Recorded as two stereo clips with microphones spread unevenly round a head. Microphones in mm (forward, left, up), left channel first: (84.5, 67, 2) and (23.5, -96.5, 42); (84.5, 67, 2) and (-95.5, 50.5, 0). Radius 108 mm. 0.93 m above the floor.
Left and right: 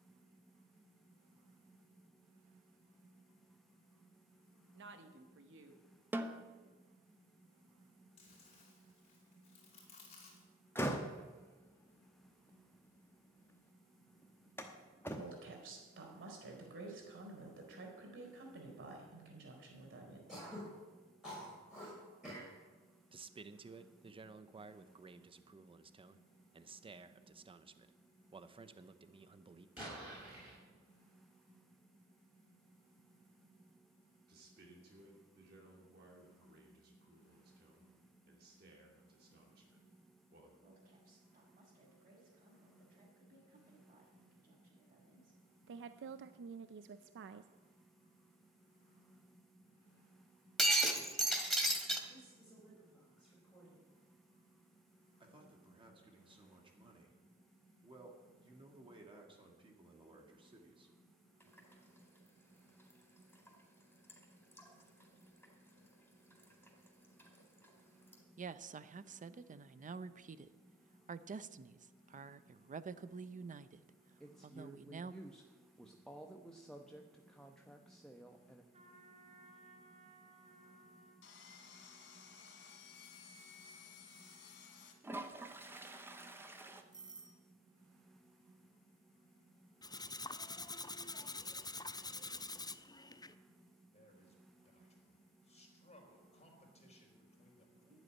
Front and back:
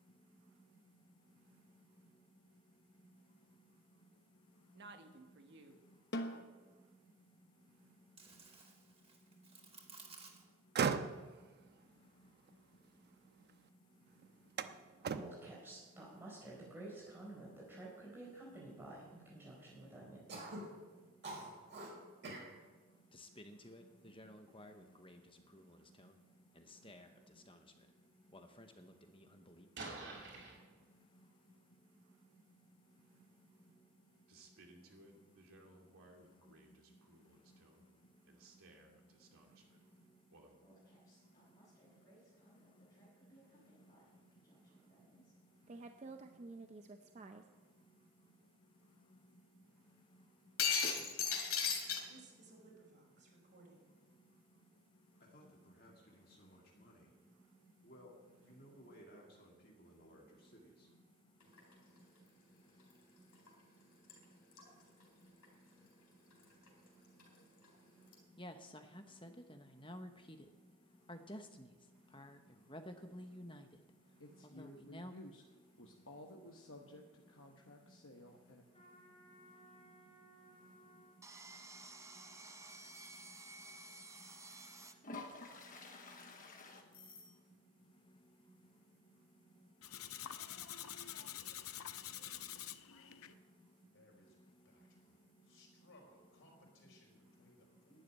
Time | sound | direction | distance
4.7 | a woman speaking | 145° right | 1.1 m
6.1 | a snare drum | 25° right | 1.0 m
8.2 | chewing | 125° left | 2.5 m
10.8 | a door slam | 150° left | 0.8 m
15.2 | a woman speaking | 95° right | 4.5 m
20.3 | throat clearing | 160° left | 5 m
23.1 | a man speaking | 45° right | 0.8 m
29.8 | an explosion | 165° left | 6.5 m
34.3 | a man speaking | 160° right | 3 m
40.6 | a woman speaking | 65° right | 5.5 m
45.7 | a woman speaking | 125° right | 0.5 m
50.6 | breaking glass | 25° right | 1.9 m
52.1 | a woman speaking | 160° left | 6 m
55.2 | a man speaking | 45° right | 2.5 m
61.4 | a running tap | 10° right | 4 m
68.4 | a woman speaking | 60° right | 0.7 m
74.2 | a woman speaking | 15° right | 1.1 m
78.7 | a trumpet | 60° right | 3 m
81.2 | sawing | 115° left | 1.3 m
85.0 | a toilet flushing | 25° right | 1.2 m
86.9 | a doorbell | 40° right | 2.0 m
89.8 | cutlery clinking | 5° right | 0.6 m
93.9 | a man speaking | 15° left | 4.5 m